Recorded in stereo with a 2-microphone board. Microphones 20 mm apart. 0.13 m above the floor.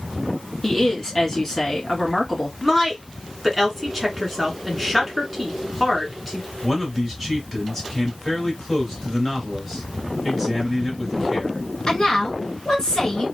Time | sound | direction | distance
0.6 | a woman speaking | 15° left (ahead or behind) | 1.4 m
2.6 | a woman speaking | 5° left (ahead or behind) | 1.2 m
6.6 | a man speaking | 5° left (ahead or behind) | 2 m
11.9 | a woman speaking | 40° left (ahead or behind) | 1.4 m